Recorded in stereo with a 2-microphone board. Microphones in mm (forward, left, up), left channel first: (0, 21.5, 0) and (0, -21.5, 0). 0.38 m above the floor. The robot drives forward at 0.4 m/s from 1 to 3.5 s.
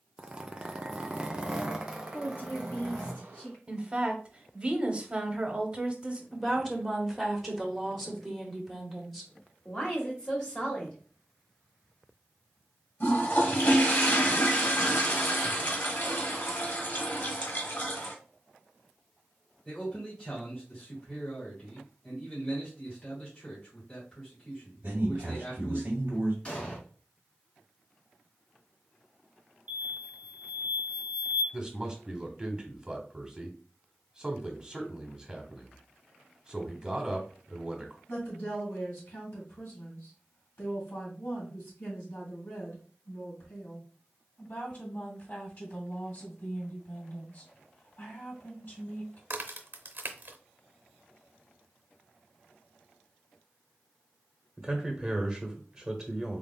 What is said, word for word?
Oh, dear beast. She, in fact, Venus found her altars this about a month after the loss of the Independence. Why is it so solid? They openly challenged the superiority and even menaced the established church with that persecution. Then he which passed they through the same doors. This must be looked into, thought Percy. Something certainly was happening. So he got up and went across. Let the Delawares count their prisoners. They will find one whose skin is neither red nor pale. About a month after the loss of the Independence, I happened to meet... The country parish of Chatillon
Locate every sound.
0.2 s a zipper: 20° right (ahead or behind), 0.5 m; by 3.1 s 10° right (ahead or behind), 1.2 m
2.1 s a woman speaking: 45° left (ahead or behind), 2 m; by 3.6 s 40° left (ahead or behind), 2.5 m
3.7 s a woman speaking: 25° right (ahead or behind), 0.9 m
6.3 s a woman speaking: 5° left (ahead or behind), 1.1 m
9.7 s a woman speaking: 25° left (ahead or behind), 1.8 m
13.0 s a toilet flushing: 55° left (ahead or behind), 1.1 m
19.6 s a man speaking: 30° left (ahead or behind), 2.0 m
24.8 s a man speaking: 40° right (ahead or behind), 1.6 m
26.4 s an explosion: 30° left (ahead or behind), 1.6 m
29.7 s an explosion: 45° right (ahead or behind), 1.0 m
31.5 s a man speaking: 10° right (ahead or behind), 0.8 m
38.1 s a woman speaking: 70° left (ahead or behind), 2.5 m
44.4 s a woman speaking: 55° left (ahead or behind), 2 m
49.3 s a crack: 50° right (ahead or behind), 0.6 m
54.6 s a man speaking: 15° right (ahead or behind), 1.0 m